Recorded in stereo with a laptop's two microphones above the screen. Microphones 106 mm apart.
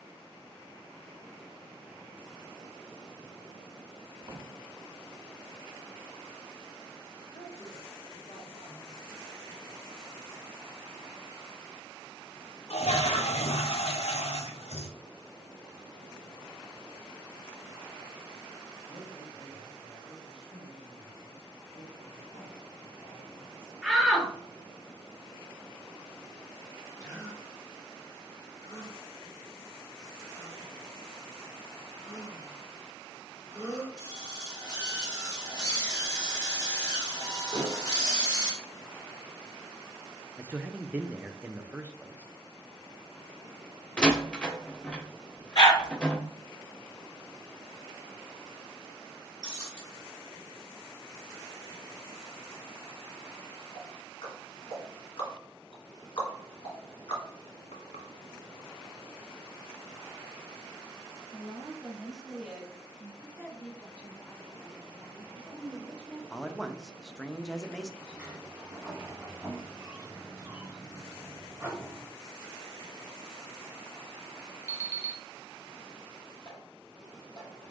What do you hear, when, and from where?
4.2 s a drawer: 40° right (ahead or behind), 0.9 m
7.3 s a man speaking: 65° left (ahead or behind), 1.6 m
12.7 s a toilet flushing: 75° left (ahead or behind), 0.7 m
18.9 s a man speaking: 55° left (ahead or behind), 2 m
23.8 s a shout: centre (ahead or behind), 2 m
27.0 s a gasp: 30° left (ahead or behind), 1.8 m
34.0 s a drill: 40° left (ahead or behind), 1.5 m
37.5 s dishes clattering: 35° right (ahead or behind), 0.7 m
40.4 s a man speaking: 15° right (ahead or behind), 0.5 m
44.0 s a door slam: 10° left (ahead or behind), 0.7 m
45.5 s a dog barking: 45° left (ahead or behind), 0.9 m
49.4 s breaking glass: 40° left (ahead or behind), 1.8 m
53.8 s ticking: 50° left (ahead or behind), 1.6 m
57.7 s frying: 80° left, 0.6 m
61.3 s a woman speaking: centre (ahead or behind), 1.5 m
63.2 s a woman speaking: 10° left (ahead or behind), 0.9 m
66.3 s a man speaking: 5° left (ahead or behind), 0.6 m
68.0 s a sliding door: 15° right (ahead or behind), 1.3 m
74.7 s an alarm clock: 15° right (ahead or behind), 0.7 m
76.5 s tapping: 50° left (ahead or behind), 2.5 m